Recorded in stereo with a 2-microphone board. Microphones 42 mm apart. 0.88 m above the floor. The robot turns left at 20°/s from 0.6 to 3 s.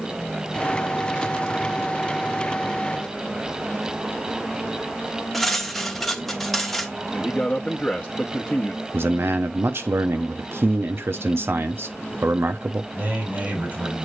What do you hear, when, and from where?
5.3 s cutlery clinking: 5° left (ahead or behind), 1.0 m
7.1 s a man speaking: 25° left (ahead or behind), 0.9 m
8.9 s a man speaking: 70° right (ahead or behind), 0.8 m
12.9 s a man speaking: 45° right (ahead or behind), 3 m